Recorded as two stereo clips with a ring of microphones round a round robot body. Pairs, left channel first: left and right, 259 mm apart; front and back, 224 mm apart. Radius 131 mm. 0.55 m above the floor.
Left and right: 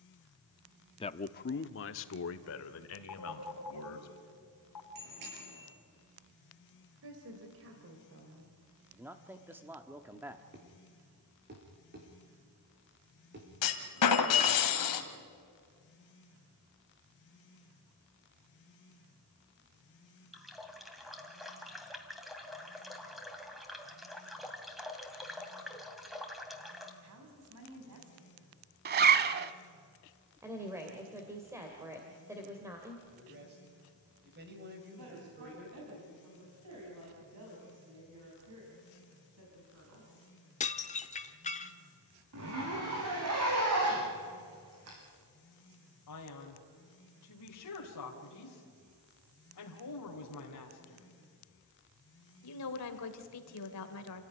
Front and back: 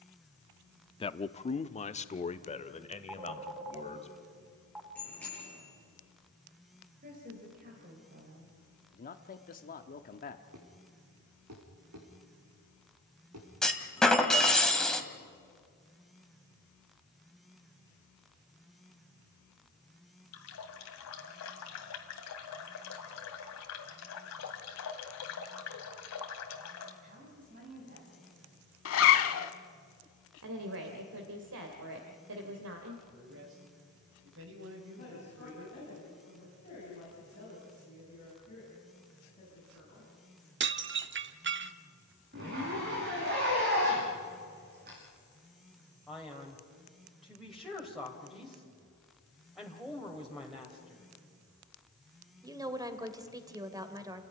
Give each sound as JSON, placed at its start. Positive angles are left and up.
{"t": 1.0, "sound": "a man speaking", "azimuth_deg": 40, "distance_m": 0.7}
{"t": 3.1, "sound": "a phone ringing", "azimuth_deg": 90, "distance_m": 4.0}
{"t": 5.0, "sound": "a bicycle bell", "azimuth_deg": -85, "distance_m": 9.0}
{"t": 7.0, "sound": "a woman speaking", "azimuth_deg": -125, "distance_m": 2.5}
{"t": 8.9, "sound": "a man speaking", "azimuth_deg": -15, "distance_m": 0.9}
{"t": 10.5, "sound": "a thud", "azimuth_deg": -145, "distance_m": 4.0}
{"t": 13.6, "sound": "a clunk", "azimuth_deg": 90, "distance_m": 2.0}
{"t": 20.3, "sound": "a running tap", "azimuth_deg": 0, "distance_m": 2.0}
{"t": 27.0, "sound": "a woman speaking", "azimuth_deg": -120, "distance_m": 5.0}
{"t": 28.9, "sound": "a zipper", "azimuth_deg": -35, "distance_m": 0.8}
{"t": 30.4, "sound": "a woman speaking", "azimuth_deg": -170, "distance_m": 2.5}
{"t": 33.1, "sound": "a man speaking", "azimuth_deg": -140, "distance_m": 3.5}
{"t": 35.0, "sound": "a woman speaking", "azimuth_deg": -65, "distance_m": 5.5}
{"t": 40.6, "sound": "dishes clattering", "azimuth_deg": 150, "distance_m": 1.0}
{"t": 42.3, "sound": "a zipper", "azimuth_deg": -120, "distance_m": 6.0}
{"t": 46.1, "sound": "a man speaking", "azimuth_deg": 90, "distance_m": 3.0}
{"t": 52.4, "sound": "a woman speaking", "azimuth_deg": 105, "distance_m": 2.5}